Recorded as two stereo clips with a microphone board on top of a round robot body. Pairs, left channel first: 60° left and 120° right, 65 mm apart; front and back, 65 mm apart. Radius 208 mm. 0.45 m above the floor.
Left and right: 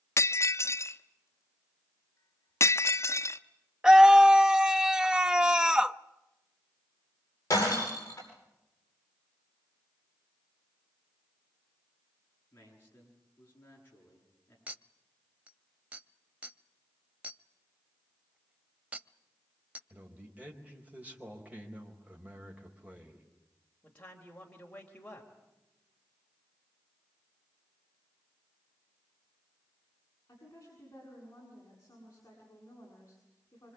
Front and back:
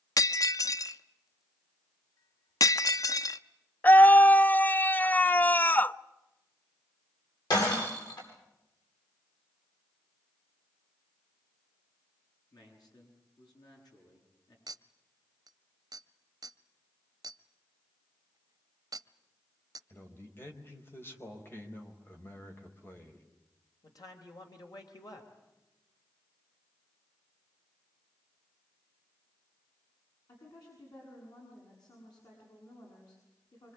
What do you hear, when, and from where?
0.2 s breaking glass: 20° left, 0.9 m
3.8 s a scream: 45° right, 0.9 m
7.5 s breaking glass: 10° left, 9 m
12.5 s a man speaking: straight ahead, 9 m
14.7 s a clink: 170° left, 0.8 m
19.9 s a man speaking: 55° right, 4.5 m
23.8 s a man speaking: 10° right, 3.5 m
30.3 s a woman speaking: 5° left, 8 m